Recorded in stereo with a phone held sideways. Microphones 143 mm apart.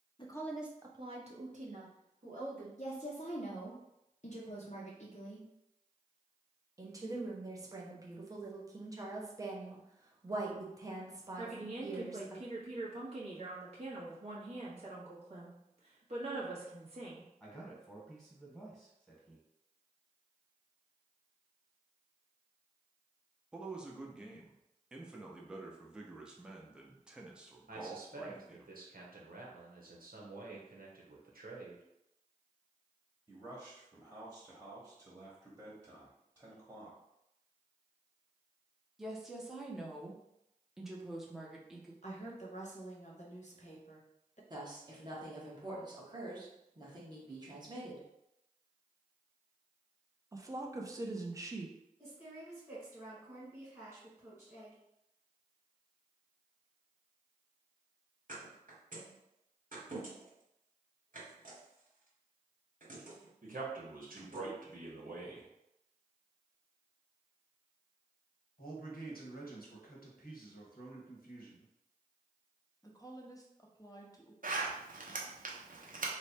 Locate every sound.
0.2 s a woman speaking: 35° left (ahead or behind), 0.5 m; by 2.7 s 70° right (ahead or behind), 1.8 m
2.8 s a woman speaking: 55° left (ahead or behind), 0.6 m
6.8 s a woman speaking: 25° right (ahead or behind), 0.8 m
11.4 s a woman speaking: 45° right (ahead or behind), 1.3 m
17.4 s a man speaking: 5° left (ahead or behind), 1.3 m
23.5 s a man speaking: 5° right (ahead or behind), 0.6 m
27.7 s a man speaking: 80° right, 1.0 m
33.3 s a man speaking: 15° right (ahead or behind), 0.9 m
39.0 s a woman speaking: centre (ahead or behind), 0.7 m
42.0 s a woman speaking: 50° left (ahead or behind), 0.9 m
44.5 s a woman speaking: 30° right (ahead or behind), 1.1 m
50.3 s a woman speaking: 20° right (ahead or behind), 0.5 m
52.0 s a woman speaking: 20° right (ahead or behind), 1.9 m
58.3 s a thud: 65° right (ahead or behind), 1.8 m
63.4 s a man speaking: 70° right (ahead or behind), 1.4 m
68.6 s a man speaking: 90° left, 1.2 m
72.8 s a woman speaking: 25° left (ahead or behind), 0.6 m
74.4 s a zipper: 70° right (ahead or behind), 0.6 m